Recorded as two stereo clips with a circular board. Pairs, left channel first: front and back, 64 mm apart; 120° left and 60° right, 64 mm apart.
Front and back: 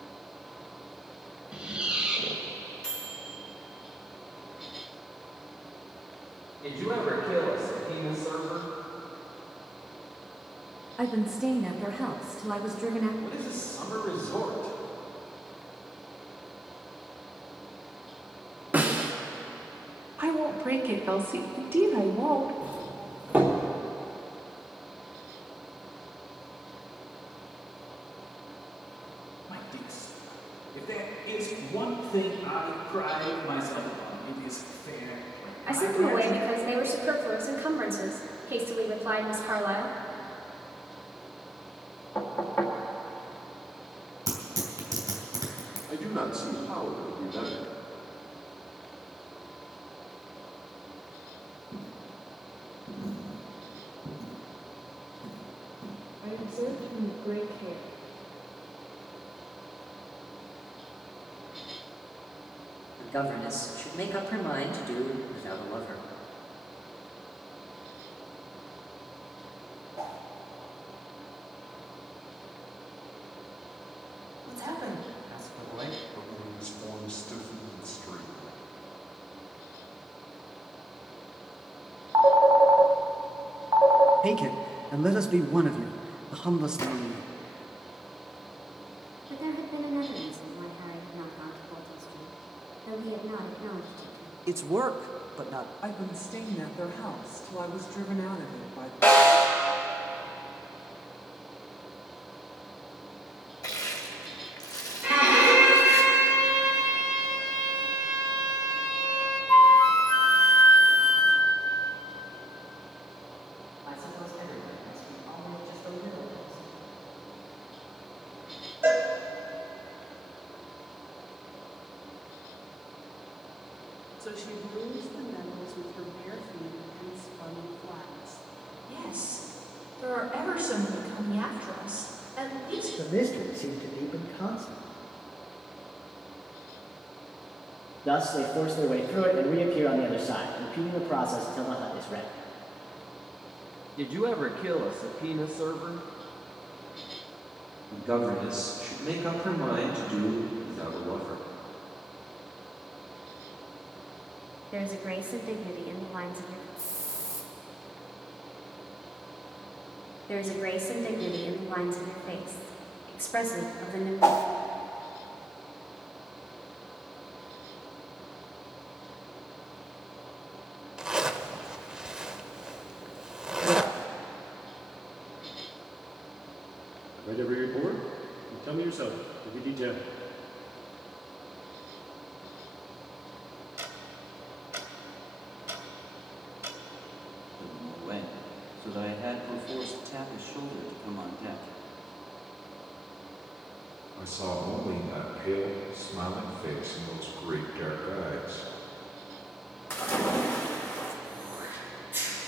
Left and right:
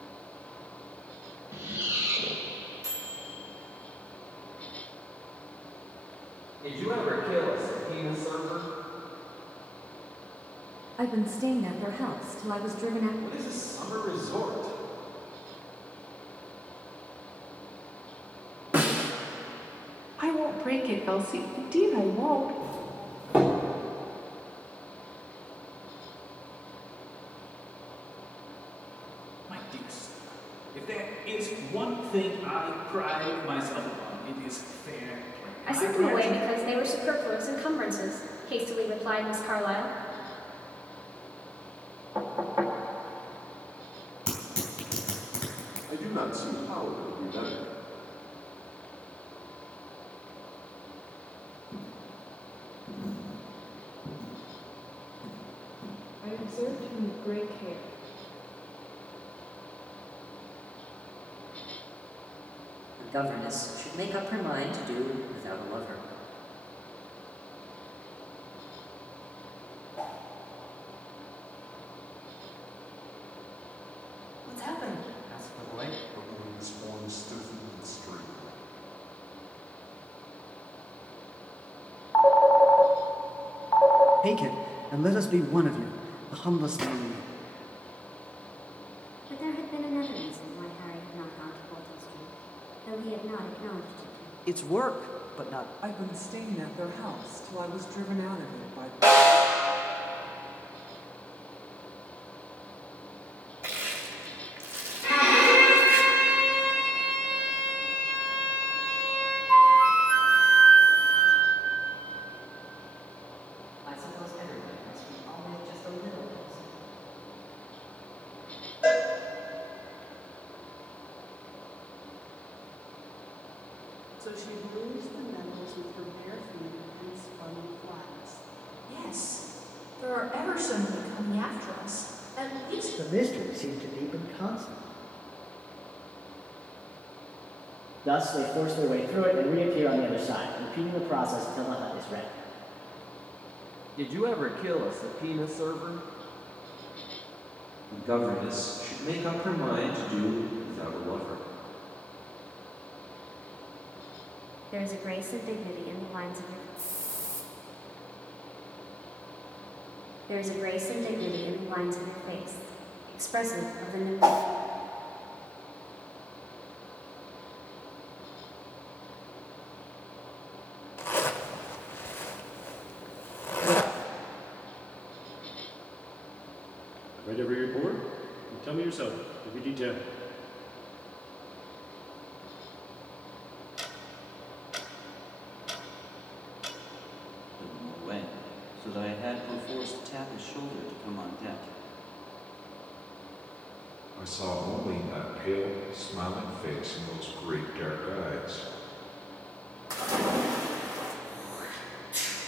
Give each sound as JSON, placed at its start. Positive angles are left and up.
{"t": 1.5, "sound": "a squeak", "azimuth_deg": -105, "distance_m": 1.6}
{"t": 2.8, "sound": "a microwave", "azimuth_deg": -75, "distance_m": 3.5}
{"t": 6.6, "sound": "a woman speaking", "azimuth_deg": -95, "distance_m": 3.5}
{"t": 11.0, "sound": "a woman speaking", "azimuth_deg": -95, "distance_m": 1.3}
{"t": 13.2, "sound": "a man speaking", "azimuth_deg": -55, "distance_m": 4.0}
{"t": 18.7, "sound": "a snare drum", "azimuth_deg": -120, "distance_m": 1.6}
{"t": 20.2, "sound": "a woman speaking", "azimuth_deg": -130, "distance_m": 2.0}
{"t": 22.6, "sound": "a doorbell", "azimuth_deg": -125, "distance_m": 2.5}
{"t": 29.5, "sound": "a man speaking", "azimuth_deg": 5, "distance_m": 3.0}
{"t": 35.7, "sound": "a woman speaking", "azimuth_deg": -130, "distance_m": 2.0}
{"t": 42.1, "sound": "knocking", "azimuth_deg": -40, "distance_m": 1.9}
{"t": 44.3, "sound": "tearing paper", "azimuth_deg": -165, "distance_m": 2.5}
{"t": 45.9, "sound": "a man speaking", "azimuth_deg": -100, "distance_m": 3.0}
{"t": 51.7, "sound": "a dropped coin", "azimuth_deg": -170, "distance_m": 4.0}
{"t": 56.2, "sound": "a woman speaking", "azimuth_deg": -170, "distance_m": 1.4}
{"t": 63.0, "sound": "a man speaking", "azimuth_deg": -40, "distance_m": 2.0}
{"t": 70.0, "sound": "a whoosh", "azimuth_deg": 180, "distance_m": 2.5}
{"t": 74.5, "sound": "a man speaking", "azimuth_deg": -170, "distance_m": 2.0}
{"t": 76.1, "sound": "a man speaking", "azimuth_deg": -70, "distance_m": 3.0}
{"t": 82.1, "sound": "a phone ringing", "azimuth_deg": 175, "distance_m": 1.2}
{"t": 84.2, "sound": "a man speaking", "azimuth_deg": -115, "distance_m": 0.7}
{"t": 86.8, "sound": "a gunshot", "azimuth_deg": 15, "distance_m": 2.0}
{"t": 89.3, "sound": "a woman speaking", "azimuth_deg": 180, "distance_m": 1.8}
{"t": 94.5, "sound": "a man speaking", "azimuth_deg": -175, "distance_m": 0.5}
{"t": 95.8, "sound": "a woman speaking", "azimuth_deg": -40, "distance_m": 1.6}
{"t": 99.0, "sound": "a snare drum", "azimuth_deg": -50, "distance_m": 4.5}
{"t": 103.6, "sound": "crushing", "azimuth_deg": -15, "distance_m": 1.5}
{"t": 105.0, "sound": "a violin", "azimuth_deg": -110, "distance_m": 5.0}
{"t": 109.5, "sound": "a flute", "azimuth_deg": 20, "distance_m": 1.0}
{"t": 113.8, "sound": "a man speaking", "azimuth_deg": -140, "distance_m": 5.0}
{"t": 118.8, "sound": "a cowbell", "azimuth_deg": -125, "distance_m": 4.0}
{"t": 124.2, "sound": "a woman speaking", "azimuth_deg": -80, "distance_m": 2.0}
{"t": 128.9, "sound": "a woman speaking", "azimuth_deg": -110, "distance_m": 3.0}
{"t": 133.0, "sound": "a man speaking", "azimuth_deg": 15, "distance_m": 1.0}
{"t": 138.1, "sound": "a man speaking", "azimuth_deg": -65, "distance_m": 1.2}
{"t": 144.0, "sound": "a woman speaking", "azimuth_deg": -115, "distance_m": 0.7}
{"t": 147.9, "sound": "a man speaking", "azimuth_deg": -105, "distance_m": 2.0}
{"t": 154.7, "sound": "a woman speaking", "azimuth_deg": -115, "distance_m": 1.3}
{"t": 156.8, "sound": "a hiss", "azimuth_deg": -25, "distance_m": 1.7}
{"t": 160.3, "sound": "a woman speaking", "azimuth_deg": -55, "distance_m": 1.9}
{"t": 164.2, "sound": "a whoosh", "azimuth_deg": -40, "distance_m": 1.0}
{"t": 171.0, "sound": "a zipper", "azimuth_deg": 110, "distance_m": 0.6}
{"t": 177.2, "sound": "a man speaking", "azimuth_deg": -145, "distance_m": 1.2}
{"t": 183.8, "sound": "ticking", "azimuth_deg": -145, "distance_m": 1.2}
{"t": 187.6, "sound": "a man speaking", "azimuth_deg": -140, "distance_m": 1.8}
{"t": 194.2, "sound": "a man speaking", "azimuth_deg": -140, "distance_m": 2.5}
{"t": 199.9, "sound": "a splash", "azimuth_deg": -50, "distance_m": 2.0}
{"t": 201.2, "sound": "throat clearing", "azimuth_deg": -125, "distance_m": 5.0}